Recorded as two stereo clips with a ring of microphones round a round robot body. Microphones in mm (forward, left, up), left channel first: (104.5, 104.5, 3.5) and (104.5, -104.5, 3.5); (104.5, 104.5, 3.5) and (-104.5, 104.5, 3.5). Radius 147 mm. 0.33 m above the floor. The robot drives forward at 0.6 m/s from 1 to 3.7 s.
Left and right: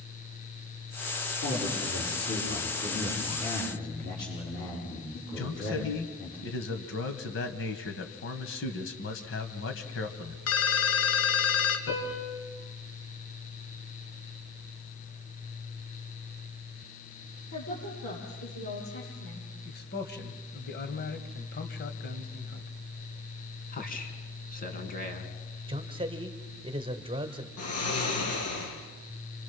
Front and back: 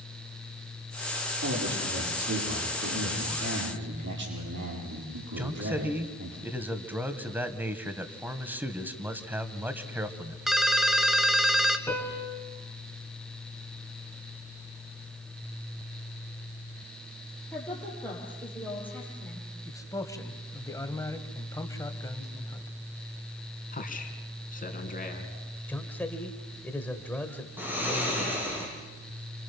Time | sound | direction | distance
1.4 | a man speaking | 145° left | 9 m
5.4 | a man speaking | 100° left | 2 m
10.5 | a ringtone | 90° left | 2.0 m
11.9 | a piano | 80° left | 3.5 m
17.5 | a woman speaking | 80° left | 7.5 m
19.6 | a man speaking | 70° left | 2.5 m
23.7 | a man speaking | 45° left | 4 m
25.7 | a man speaking | 70° right | 1.4 m
27.6 | snoring | 100° left | 10 m